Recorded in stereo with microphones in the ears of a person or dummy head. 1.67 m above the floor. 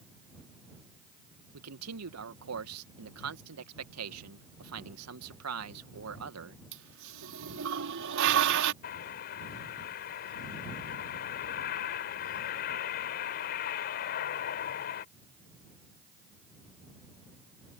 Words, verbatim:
We continued our course in the constant expectation of finding some surprise or other.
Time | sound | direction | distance
1.5 | a man speaking | 85° right | ?
6.7 | a toilet flushing | 75° right (ahead or behind) | ?
8.8 | a bird | 35° left (ahead or behind) | ?